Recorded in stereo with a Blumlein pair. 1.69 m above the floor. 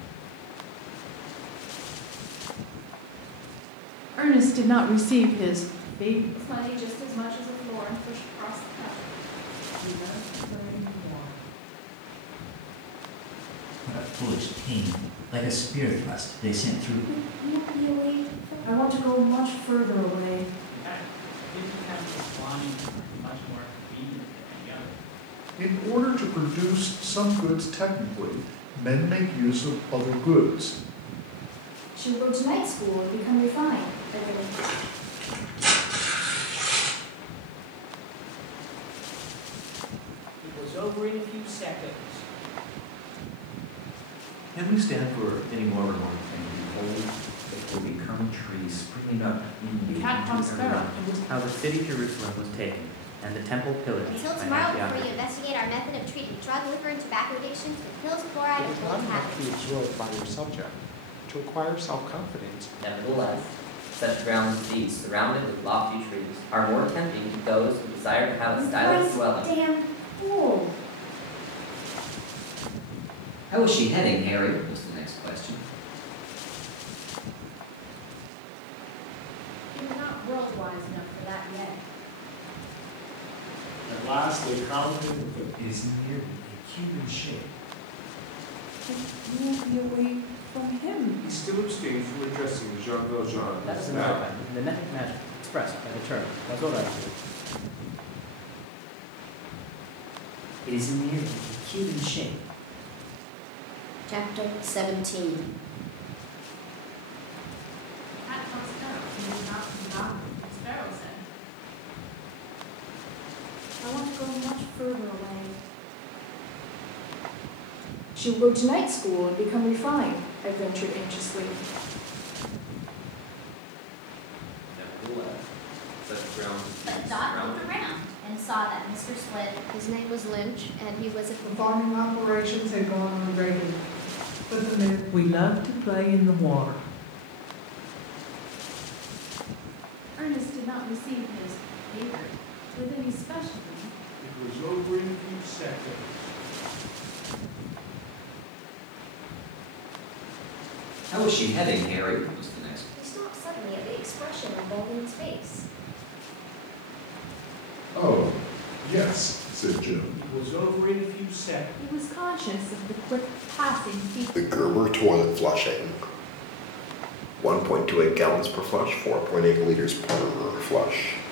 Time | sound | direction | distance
4.2 | a woman speaking | 45° right | 0.8 m
6.3 | a woman speaking | 25° left | 1.4 m
9.8 | a woman speaking | 65° left | 1.1 m
13.9 | a man speaking | 5° left | 1.8 m
17.1 | a woman speaking | 55° left | 0.7 m
18.6 | a woman speaking | 60° left | 1.6 m
20.7 | a man speaking | 40° left | 1.6 m
25.6 | a man speaking | 10° right | 1.1 m
32.0 | a woman speaking | 50° left | 1.5 m
34.5 | tearing paper | 15° right | 0.9 m
40.4 | a man speaking | 5° left | 1.3 m
44.5 | a man speaking | 10° left | 1.2 m
46.2 | a man speaking | 45° left | 1.1 m
49.9 | a woman speaking | 35° left | 0.8 m
51.3 | a man speaking | 25° right | 0.8 m
54.0 | a woman speaking | 50° left | 0.6 m
58.6 | a man speaking | 20° left | 0.7 m
62.8 | a man speaking | 35° left | 1.5 m
68.5 | a woman speaking | 65° right | 1.0 m
73.5 | a man speaking | 55° left | 1.6 m
79.7 | a woman speaking | 50° right | 1.0 m
83.9 | a man speaking | straight ahead | 1.4 m
85.6 | a man speaking | 60° left | 1.6 m
88.9 | a woman speaking | 45° left | 0.6 m
91.2 | a man speaking | straight ahead | 1.6 m
93.7 | a man speaking | 20° left | 0.7 m
100.7 | a man speaking | 20° left | 1.3 m
104.1 | a woman speaking | 30° right | 0.7 m
108.1 | a woman speaking | 15° left | 1.7 m
113.8 | a woman speaking | 15° left | 0.8 m
118.2 | a woman speaking | 20° left | 1.4 m
124.7 | a man speaking | 50° left | 1.0 m
126.9 | a woman speaking | 10° left | 1.8 m
129.7 | a woman speaking | 40° right | 0.5 m
131.4 | a woman speaking | 35° left | 1.5 m
135.1 | a woman speaking | 45° left | 0.7 m
140.2 | a woman speaking | 25° right | 1.1 m
144.2 | a man speaking | 40° right | 0.7 m
151.1 | a man speaking | 40° left | 1.6 m
153.0 | a woman speaking | 10° left | 1.6 m
157.9 | a man speaking | 50° left | 1.2 m
160.2 | a man speaking | 65° left | 0.8 m
161.8 | a woman speaking | 15° right | 0.6 m
164.3 | a toilet flushing | 25° left | 0.5 m